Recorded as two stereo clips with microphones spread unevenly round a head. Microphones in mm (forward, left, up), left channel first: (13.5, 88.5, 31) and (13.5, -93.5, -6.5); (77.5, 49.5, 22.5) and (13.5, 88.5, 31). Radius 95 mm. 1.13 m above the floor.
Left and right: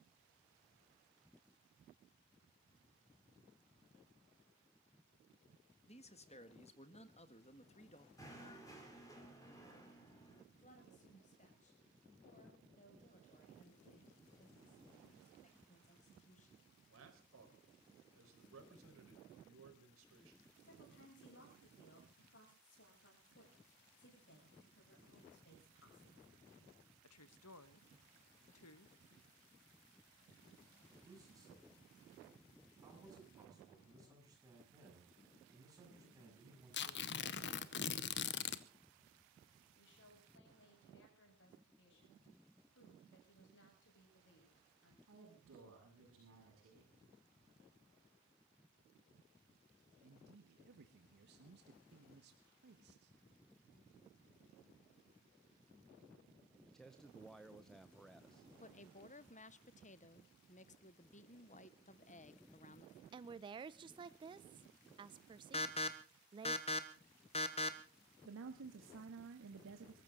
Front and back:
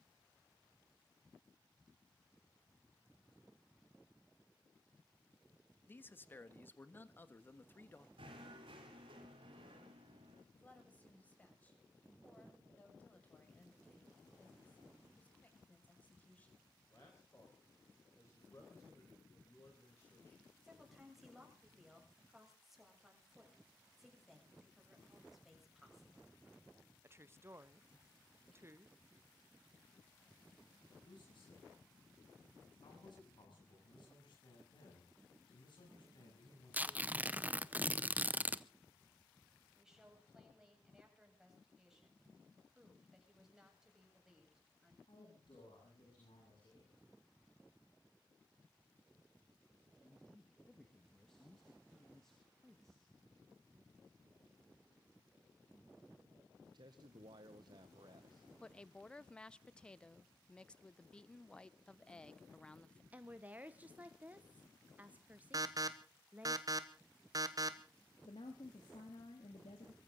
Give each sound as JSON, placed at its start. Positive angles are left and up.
{"t": 5.9, "sound": "a man speaking", "azimuth_deg": 30, "distance_m": 1.5}
{"t": 8.2, "sound": "knocking", "azimuth_deg": 165, "distance_m": 3.5}
{"t": 10.5, "sound": "a woman speaking", "azimuth_deg": 40, "distance_m": 6.0}
{"t": 16.9, "sound": "a man speaking", "azimuth_deg": -105, "distance_m": 4.5}
{"t": 20.6, "sound": "a woman speaking", "azimuth_deg": 60, "distance_m": 7.5}
{"t": 27.0, "sound": "a woman speaking", "azimuth_deg": 90, "distance_m": 1.1}
{"t": 30.9, "sound": "a man speaking", "azimuth_deg": -20, "distance_m": 8.0}
{"t": 36.7, "sound": "tearing paper", "azimuth_deg": 80, "distance_m": 0.8}
{"t": 39.8, "sound": "a woman speaking", "azimuth_deg": 65, "distance_m": 8.0}
{"t": 45.1, "sound": "a woman speaking", "azimuth_deg": -80, "distance_m": 7.0}
{"t": 50.0, "sound": "a man speaking", "azimuth_deg": -115, "distance_m": 1.4}
{"t": 56.6, "sound": "a man speaking", "azimuth_deg": -175, "distance_m": 0.7}
{"t": 58.6, "sound": "a woman speaking", "azimuth_deg": 40, "distance_m": 0.7}
{"t": 63.1, "sound": "a woman speaking", "azimuth_deg": -135, "distance_m": 0.7}
{"t": 65.5, "sound": "an alarm", "azimuth_deg": 145, "distance_m": 1.2}
{"t": 68.2, "sound": "a woman speaking", "azimuth_deg": -80, "distance_m": 1.4}